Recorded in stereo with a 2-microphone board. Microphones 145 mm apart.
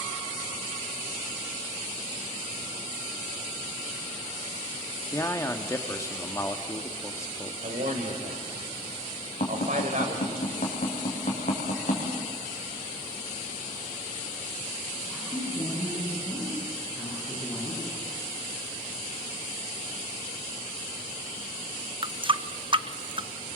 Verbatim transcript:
The ion differs from a molecule equal to. I warn you. I'll fight it out with you.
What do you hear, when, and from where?
5.1 s a man speaking: 20° left (ahead or behind), 1.3 m
7.6 s a man speaking: 70° right (ahead or behind), 3 m
9.4 s tapping: 65° left (ahead or behind), 6.5 m
15.1 s a woman speaking: 5° right (ahead or behind), 8.5 m
22.0 s a running tap: 35° right (ahead or behind), 0.5 m